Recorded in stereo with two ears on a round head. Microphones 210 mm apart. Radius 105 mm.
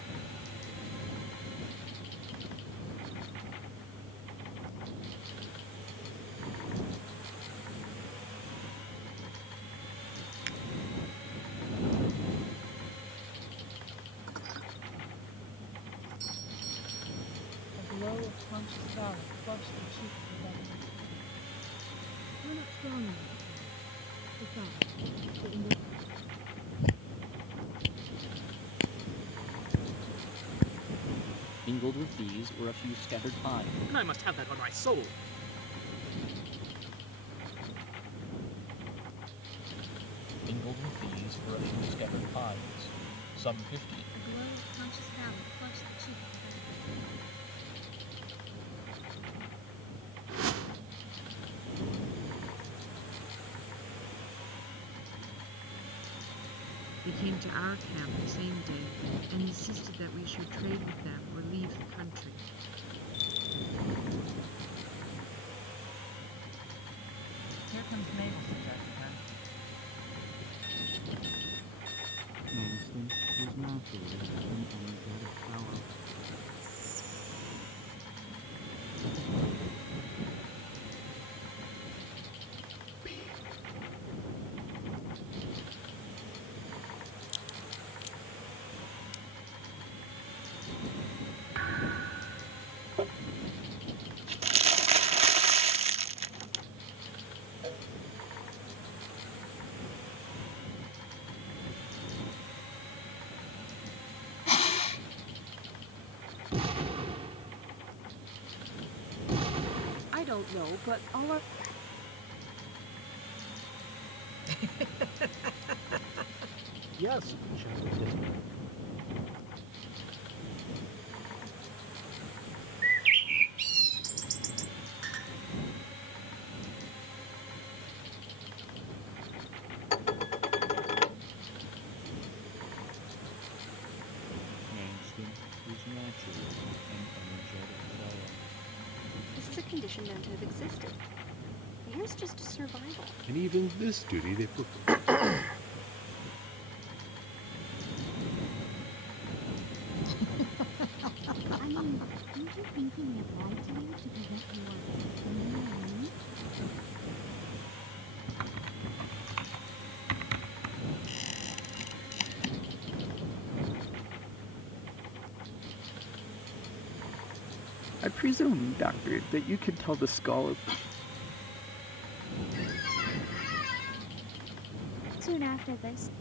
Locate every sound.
10.5 s a finger snap: 45° right (ahead or behind)
14.3 s dishes clattering: 55° right (ahead or behind)
16.0 s a doorbell: 75° right (ahead or behind)
17.8 s a woman speaking: 25° left (ahead or behind)
22.4 s a woman speaking: 25° right (ahead or behind)
24.8 s a clap: 60° left (ahead or behind)
31.7 s a man speaking: 25° left (ahead or behind)
33.9 s a man speaking: 50° right (ahead or behind)
40.5 s a man speaking: 25° left (ahead or behind)
44.1 s a woman speaking: 80° left
50.3 s a whoosh: 55° right (ahead or behind)
57.0 s a woman speaking: 65° right (ahead or behind)
63.1 s a bell: 80° left
67.7 s a woman speaking: 60° left (ahead or behind)
70.6 s an alarm clock: 10° left (ahead or behind)
72.5 s a man speaking: 25° right (ahead or behind)
76.6 s whispering: 80° right
83.0 s whispering: 35° left (ahead or behind)
87.3 s a crack: 55° left (ahead or behind)
91.5 s a thud: 50° right (ahead or behind)
93.0 s crumpling: 25° right (ahead or behind)
97.6 s a cowbell: 20° right (ahead or behind)
104.5 s breathing: 30° left (ahead or behind)
106.5 s an explosion: 25° right (ahead or behind)
110.1 s a woman speaking: 45° right (ahead or behind)
111.5 s a zipper: 35° left (ahead or behind)
114.5 s a giggle: 55° right (ahead or behind)
117.0 s a man speaking: 55° right (ahead or behind)
122.8 s a bird: 35° right (ahead or behind)
125.0 s a clink: 55° right (ahead or behind)
129.9 s dishes clattering: 30° left (ahead or behind)
134.7 s a man speaking: 30° right (ahead or behind)
139.4 s a woman speaking: 5° left (ahead or behind)
143.3 s a man speaking: 35° right (ahead or behind)
144.9 s throat clearing: 5° right (ahead or behind)
150.1 s a giggle: 80° left
151.6 s a woman speaking: 50° right (ahead or behind)
158.3 s typing on a keyboard: 80° right
161.1 s a squeak: 35° left (ahead or behind)
168.0 s a man speaking: 10° left (ahead or behind)
170.7 s a cough: 30° left (ahead or behind)
172.5 s a squeak: 40° left (ahead or behind)
175.2 s a woman speaking: 35° left (ahead or behind)